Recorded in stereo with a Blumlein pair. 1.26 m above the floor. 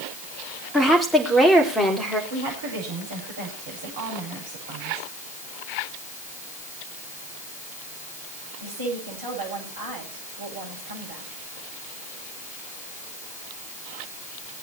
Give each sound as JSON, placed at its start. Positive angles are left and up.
{"t": 0.7, "sound": "a woman speaking", "azimuth_deg": 5, "distance_m": 3.5}
{"t": 2.3, "sound": "a woman speaking", "azimuth_deg": -60, "distance_m": 7.0}
{"t": 8.6, "sound": "a woman speaking", "azimuth_deg": -65, "distance_m": 8.5}